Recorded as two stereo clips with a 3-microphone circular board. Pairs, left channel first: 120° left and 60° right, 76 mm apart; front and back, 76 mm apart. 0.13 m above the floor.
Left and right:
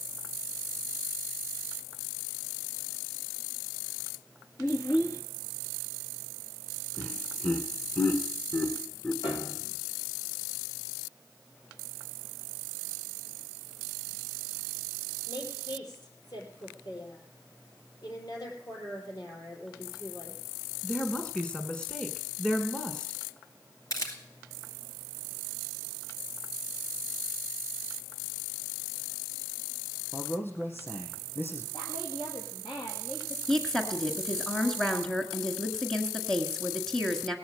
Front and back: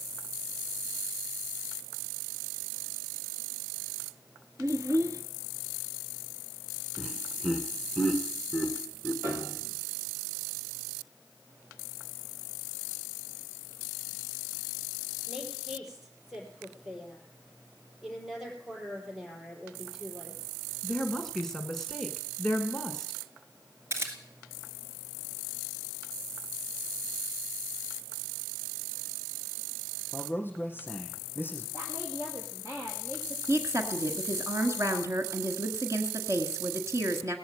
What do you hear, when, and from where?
4.6 s a child speaking: 150° left, 1.5 m
7.0 s laughter: 80° left, 1.2 m
9.2 s a piano: 120° left, 6.5 m
15.3 s a woman speaking: 95° left, 4 m
20.8 s a woman speaking: 70° left, 1.2 m
23.9 s a camera shutter: 135° left, 1.9 m
30.1 s a man speaking: 60° left, 5 m
31.7 s a woman speaking: 125° left, 6 m
33.5 s a woman speaking: 160° right, 1.6 m